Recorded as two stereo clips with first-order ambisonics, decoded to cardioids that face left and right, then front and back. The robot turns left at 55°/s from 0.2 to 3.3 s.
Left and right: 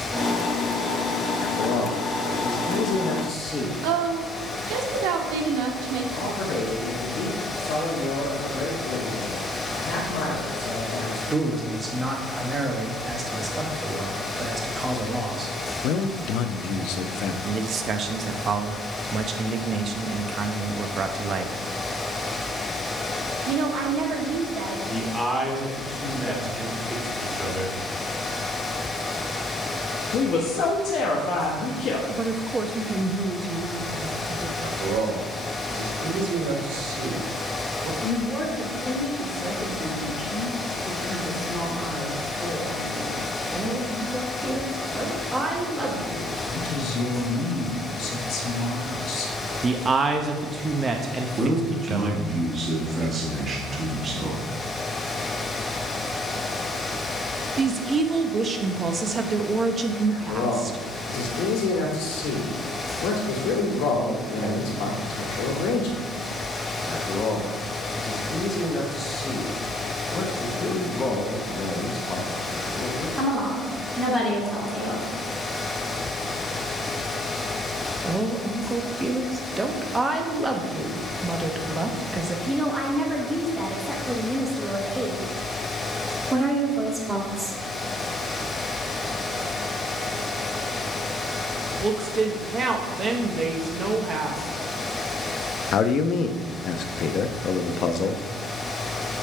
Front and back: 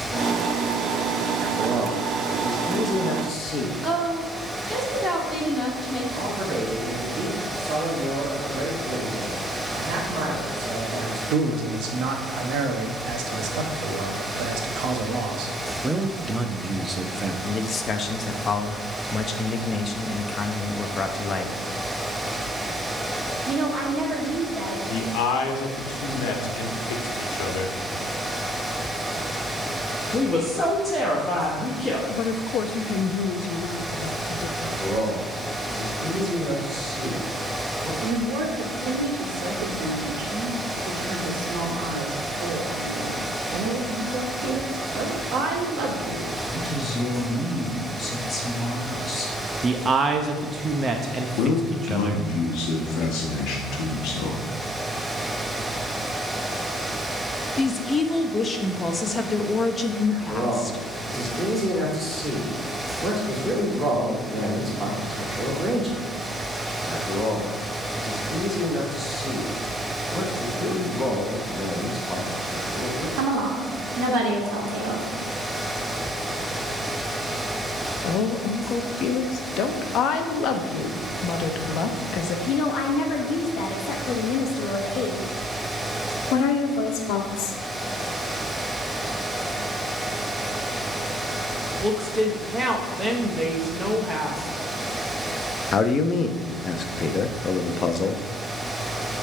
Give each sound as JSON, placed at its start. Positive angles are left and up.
{"t": 1.4, "sound": "a man speaking", "azimuth_deg": 145, "distance_m": 0.8}
{"t": 3.8, "sound": "a woman speaking", "azimuth_deg": -95, "distance_m": 1.6}
{"t": 6.1, "sound": "a man speaking", "azimuth_deg": 125, "distance_m": 2.5}
{"t": 11.3, "sound": "a man speaking", "azimuth_deg": -170, "distance_m": 1.0}
{"t": 15.8, "sound": "a man speaking", "azimuth_deg": 105, "distance_m": 0.6}
{"t": 17.4, "sound": "a man speaking", "azimuth_deg": -50, "distance_m": 0.5}
{"t": 23.5, "sound": "a woman speaking", "azimuth_deg": -115, "distance_m": 1.6}
{"t": 24.9, "sound": "a man speaking", "azimuth_deg": 0, "distance_m": 1.2}
{"t": 30.1, "sound": "a woman speaking", "azimuth_deg": 75, "distance_m": 1.3}
{"t": 32.1, "sound": "a woman speaking", "azimuth_deg": -20, "distance_m": 0.5}
{"t": 34.6, "sound": "a man speaking", "azimuth_deg": -95, "distance_m": 2.5}
{"t": 38.0, "sound": "a woman speaking", "azimuth_deg": 170, "distance_m": 1.8}
{"t": 43.5, "sound": "a woman speaking", "azimuth_deg": -170, "distance_m": 1.3}
{"t": 46.5, "sound": "a woman speaking", "azimuth_deg": 65, "distance_m": 1.6}
{"t": 49.6, "sound": "a man speaking", "azimuth_deg": -145, "distance_m": 0.5}
{"t": 51.4, "sound": "a man speaking", "azimuth_deg": -25, "distance_m": 1.1}
{"t": 57.6, "sound": "a woman speaking", "azimuth_deg": -50, "distance_m": 0.6}
{"t": 60.1, "sound": "a man speaking", "azimuth_deg": 90, "distance_m": 2.0}
{"t": 66.9, "sound": "a man speaking", "azimuth_deg": 80, "distance_m": 1.1}
{"t": 73.2, "sound": "a woman speaking", "azimuth_deg": -175, "distance_m": 1.8}
{"t": 78.0, "sound": "a woman speaking", "azimuth_deg": -10, "distance_m": 0.8}
{"t": 82.5, "sound": "a woman speaking", "azimuth_deg": 0, "distance_m": 1.1}
{"t": 86.3, "sound": "a woman speaking", "azimuth_deg": -10, "distance_m": 1.2}
{"t": 91.8, "sound": "a woman speaking", "azimuth_deg": -115, "distance_m": 0.8}
{"t": 95.7, "sound": "a man speaking", "azimuth_deg": 60, "distance_m": 0.6}